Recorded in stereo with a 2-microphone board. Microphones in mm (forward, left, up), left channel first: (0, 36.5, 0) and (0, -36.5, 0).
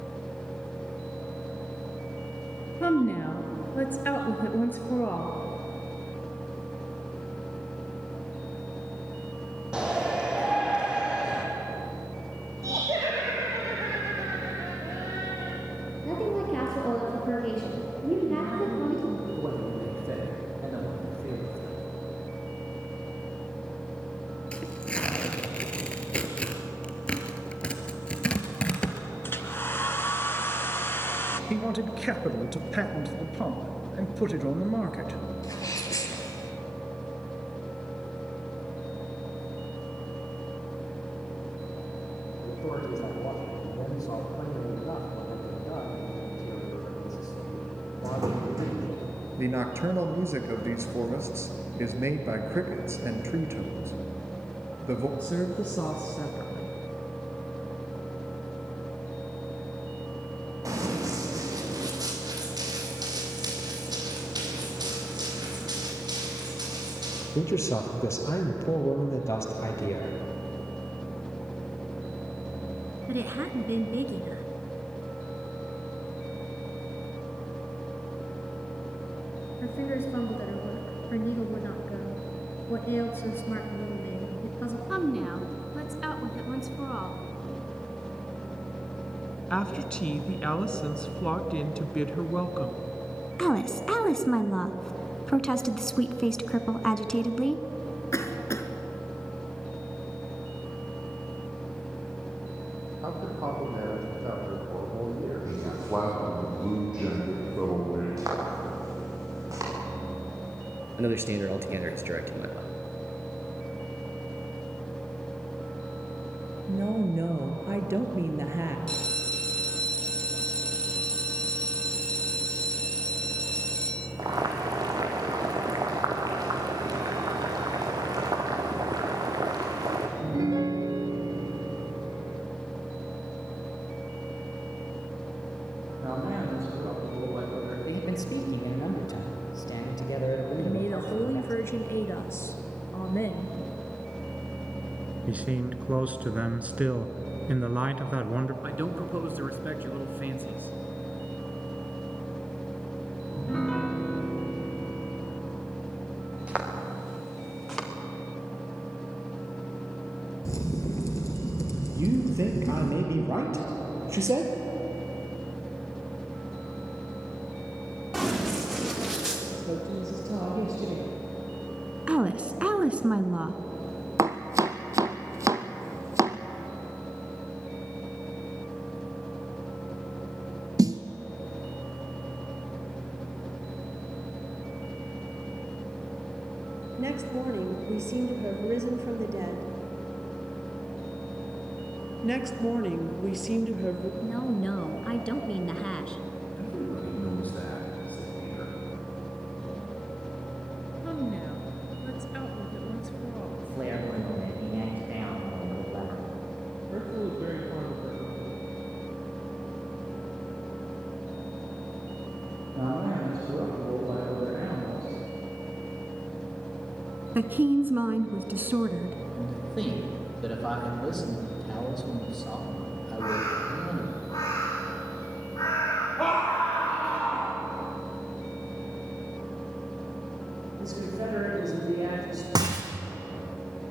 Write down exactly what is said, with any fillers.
Come now, let's out with it once for all. Nothing like Castle Olaf for purgation. You have the point. What do you make fair? And I want to feel with them. He wanted capital to patent the pump and put it on the market. The authorities at Washington then saw plainly enough what had been done in the interior of the society. The nocturnal music of these forests is made by crickets and tree toads. The vo- serve the sauce separately. Pinch yourself because I'm the poor woman that does the idea. But it hadn't been big enough. Her fingers fumbled at her work. Her needle would not go. What ailed so smart a little man? It puzzled. Come now, let's out with it once for all. After tea, the Allisons flocked in to bid her welcome. Alice, Alice, my love, protested the sweet-faced cripple agitatedly. How could Papa manage without her for a whole year? He flattened the blue gender fell away. Another standard altogether is directed my love. No, no, I don't mean the hat. Speaking in an undertone, standing together at a window. May the Holy Virgin aid us. Amen. He seemed close to them still, in the light of that wonderful... I don't propose to respect your little fancies. You think I may be right? She said. Alice, Alice, my love. Next morning, we seem to have risen from the dead. Next morning, we seem to have... No, no, I don't mean the hash. Everybody knows that. The king's mind was disordered. And to think that if I had listened to the talisman of Solomon, I would have known. This confederate is in the act of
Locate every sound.
2.8 s a woman speaking: 25° left (ahead or behind), 2.5 m
9.7 s a shout: 15° right (ahead or behind), 5.5 m
12.6 s laughter: 50° right (ahead or behind), 3 m
16.1 s a woman speaking: 10° left (ahead or behind), 3.5 m
18.0 s a woman speaking: 40° right (ahead or behind), 6 m
19.4 s a man speaking: 35° right (ahead or behind), 6.5 m
24.5 s tearing paper: 15° left (ahead or behind), 1.9 m
29.2 s a hair dryer: 30° left (ahead or behind), 1.4 m
31.5 s a man speaking: 5° right (ahead or behind), 1.7 m
35.4 s a sneeze: 55° left (ahead or behind), 3.5 m
42.4 s a man speaking: 55° left (ahead or behind), 6.5 m
48.0 s a drawer: 60° right (ahead or behind), 5.5 m
49.4 s a man speaking: 40° right (ahead or behind), 2.5 m
55.2 s a woman speaking: 20° left (ahead or behind), 1.8 m
60.6 s running footsteps: 55° right (ahead or behind), 5.5 m; by 67.2 s 85° right, 9 m
67.3 s a man speaking: 40° left (ahead or behind), 3 m
73.1 s a woman speaking: 35° right (ahead or behind), 1.6 m
79.6 s a woman speaking: 30° left (ahead or behind), 2.5 m
84.9 s a woman speaking: 5° right (ahead or behind), 1.7 m
89.5 s a woman speaking: 15° left (ahead or behind), 1.2 m
93.4 s a woman speaking: 5° left (ahead or behind), 1.2 m
98.1 s a cough: 40° left (ahead or behind), 2 m
103.0 s a man speaking: 50° right (ahead or behind), 5.5 m
105.5 s a man speaking: 10° right (ahead or behind), 5.5 m
108.2 s footsteps: 55° right (ahead or behind), 9.5 m; by 109.7 s 50° right (ahead or behind), 8 m
111.0 s a man speaking: 35° right (ahead or behind), 2 m
116.7 s a woman speaking: 40° right (ahead or behind), 2 m
118.9 s a bell: 15° left (ahead or behind), 1.5 m
124.2 s boiling: 65° right (ahead or behind), 3.5 m
130.2 s a piano: 65° right (ahead or behind), 0.8 m
136.0 s a man speaking: 55° right (ahead or behind), 9 m
137.9 s a man speaking: 60° left (ahead or behind), 3.5 m
140.6 s a woman speaking: 40° left (ahead or behind), 1.8 m
145.3 s a man speaking: 20° right (ahead or behind), 1.3 m
148.6 s a man speaking: 30° right (ahead or behind), 1.4 m
153.3 s a piano: 10° left (ahead or behind), 1.3 m
156.5 s footsteps: 20° right (ahead or behind), 5 m; by 157.9 s 5° left (ahead or behind), 4.5 m
160.4 s a crack: 50° left (ahead or behind), 3 m
161.9 s a man speaking: 45° right (ahead or behind), 4 m
168.1 s running footsteps: 5° right (ahead or behind), 7 m; by 169.4 s 10° right (ahead or behind), 6 m
169.5 s a woman speaking: 50° right (ahead or behind), 3 m
172.1 s a woman speaking: 20° right (ahead or behind), 1.2 m
174.2 s chopping: 50° right (ahead or behind), 1.0 m
180.8 s a snare drum: 65° right (ahead or behind), 1.2 m
187.0 s a woman speaking: 45° right (ahead or behind), 2.5 m
192.2 s a woman speaking: centre (ahead or behind), 2 m
194.2 s a woman speaking: 10° left (ahead or behind), 1.9 m
196.6 s a man speaking: 25° left (ahead or behind), 6.5 m
201.0 s a woman speaking: 5° left (ahead or behind), 2.5 m
203.6 s a man speaking: 25° right (ahead or behind), 7 m
206.9 s a man speaking: 40° right (ahead or behind), 2.5 m
212.8 s a man speaking: 60° right (ahead or behind), 5 m
217.3 s a woman speaking: 30° right (ahead or behind), 1.3 m
219.3 s a man speaking: centre (ahead or behind), 6 m
223.2 s a bird: 55° left (ahead or behind), 8 m
226.2 s a scream: 10° left (ahead or behind), 4 m
230.8 s a woman speaking: 60° right (ahead or behind), 8 m
232.6 s a rattle: 70° right (ahead or behind), 2.5 m